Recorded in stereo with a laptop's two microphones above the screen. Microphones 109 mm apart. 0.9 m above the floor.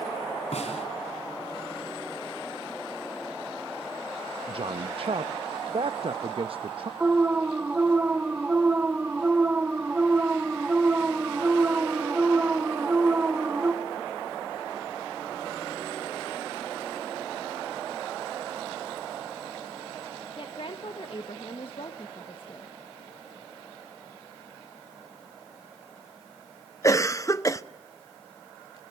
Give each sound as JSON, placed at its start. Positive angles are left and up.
{"t": 0.5, "sound": "a snare drum", "side_deg": 75, "distance_m": 4.5}
{"t": 4.5, "sound": "a man speaking", "side_deg": -55, "distance_m": 0.6}
{"t": 7.0, "sound": "an alarm", "side_deg": -10, "distance_m": 0.9}
{"t": 20.4, "sound": "a woman speaking", "side_deg": 55, "distance_m": 1.1}
{"t": 26.8, "sound": "a cough", "side_deg": 30, "distance_m": 0.6}